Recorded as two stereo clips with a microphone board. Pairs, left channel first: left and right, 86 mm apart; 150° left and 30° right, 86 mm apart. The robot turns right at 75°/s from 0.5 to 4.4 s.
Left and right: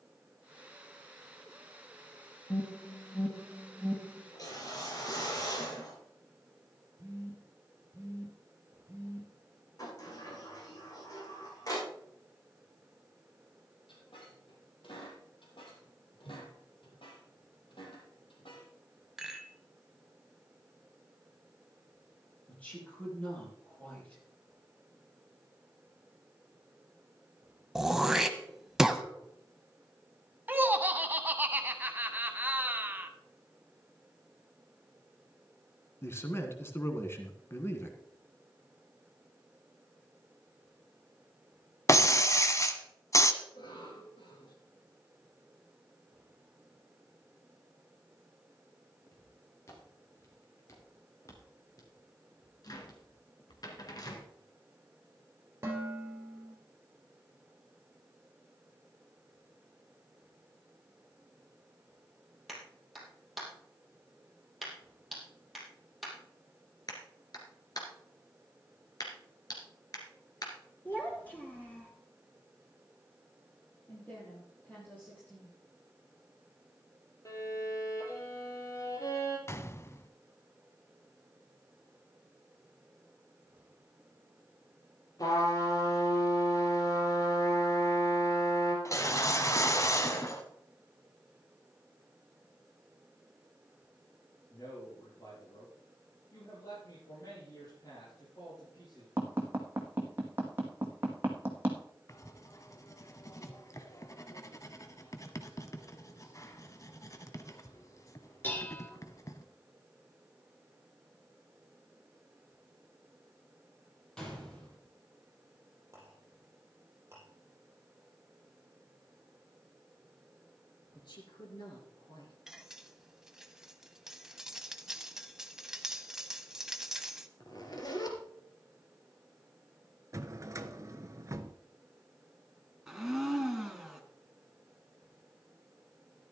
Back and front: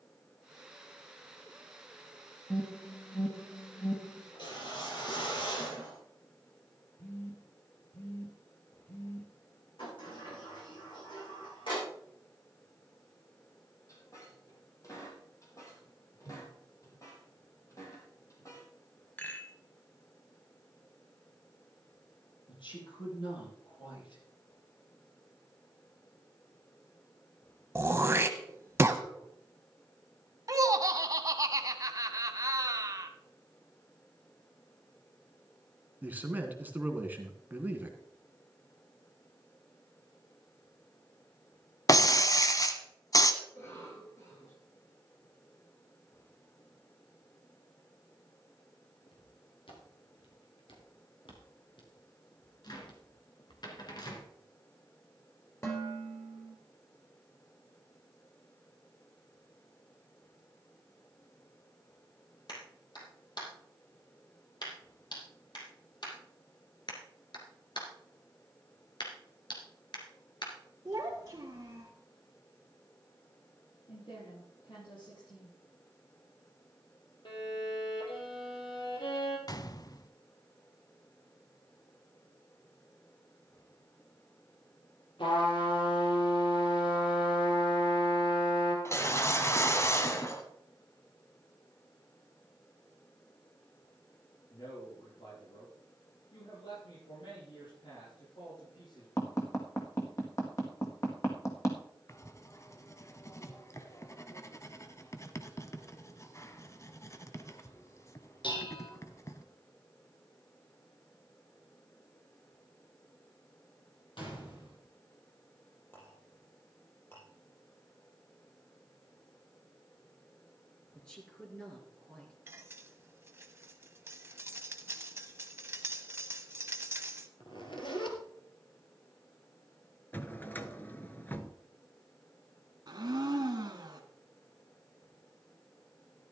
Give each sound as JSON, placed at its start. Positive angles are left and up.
{"t": 2.5, "sound": "an alarm", "azimuth_deg": 75, "distance_m": 1.6}
{"t": 4.3, "sound": "a whoosh", "azimuth_deg": 125, "distance_m": 6.0}
{"t": 7.0, "sound": "a phone buzzing", "azimuth_deg": -145, "distance_m": 2.5}
{"t": 9.8, "sound": "a sliding door", "azimuth_deg": 135, "distance_m": 7.0}
{"t": 13.9, "sound": "a squeak", "azimuth_deg": 100, "distance_m": 3.5}
{"t": 19.2, "sound": "a rattle", "azimuth_deg": -170, "distance_m": 1.3}
{"t": 22.5, "sound": "a woman speaking", "azimuth_deg": 165, "distance_m": 6.5}
{"t": 27.8, "sound": "throat clearing", "azimuth_deg": -10, "distance_m": 0.9}
{"t": 30.5, "sound": "laughter", "azimuth_deg": -35, "distance_m": 1.2}
{"t": 36.0, "sound": "a man speaking", "azimuth_deg": 35, "distance_m": 1.6}
{"t": 41.9, "sound": "breaking glass", "azimuth_deg": 130, "distance_m": 0.9}
{"t": 43.4, "sound": "a cough", "azimuth_deg": 95, "distance_m": 4.5}
{"t": 49.1, "sound": "footsteps", "azimuth_deg": 150, "distance_m": 4.5}
{"t": 52.6, "sound": "a cupboard door", "azimuth_deg": 125, "distance_m": 2.5}
{"t": 55.6, "sound": "dishes clattering", "azimuth_deg": -150, "distance_m": 4.0}
{"t": 62.5, "sound": "a clap", "azimuth_deg": 180, "distance_m": 4.5}
{"t": 66.9, "sound": "a clap", "azimuth_deg": 130, "distance_m": 2.5}
{"t": 70.8, "sound": "a child speaking", "azimuth_deg": 20, "distance_m": 2.5}
{"t": 73.9, "sound": "a woman speaking", "azimuth_deg": 160, "distance_m": 8.5}
{"t": 77.2, "sound": "a violin", "azimuth_deg": 140, "distance_m": 3.0}
{"t": 79.5, "sound": "a gunshot", "azimuth_deg": 135, "distance_m": 0.6}
{"t": 85.2, "sound": "a trumpet", "azimuth_deg": 135, "distance_m": 4.0}
{"t": 88.8, "sound": "a whoosh", "azimuth_deg": 115, "distance_m": 1.2}
{"t": 94.5, "sound": "a man speaking", "azimuth_deg": 140, "distance_m": 6.5}
{"t": 99.2, "sound": "tapping", "azimuth_deg": -155, "distance_m": 2.0}
{"t": 102.1, "sound": "writing", "azimuth_deg": 115, "distance_m": 1.0}
{"t": 108.4, "sound": "dishes clattering", "azimuth_deg": 155, "distance_m": 2.0}
{"t": 114.2, "sound": "a gunshot", "azimuth_deg": 170, "distance_m": 4.0}
{"t": 115.9, "sound": "a clink", "azimuth_deg": -145, "distance_m": 6.5}
{"t": 120.9, "sound": "a woman speaking", "azimuth_deg": 70, "distance_m": 3.5}
{"t": 122.5, "sound": "cutlery clinking", "azimuth_deg": -10, "distance_m": 0.8}
{"t": 127.4, "sound": "a zipper", "azimuth_deg": 130, "distance_m": 1.8}
{"t": 130.1, "sound": "a drawer", "azimuth_deg": -140, "distance_m": 0.7}
{"t": 132.9, "sound": "a blender", "azimuth_deg": -5, "distance_m": 1.5}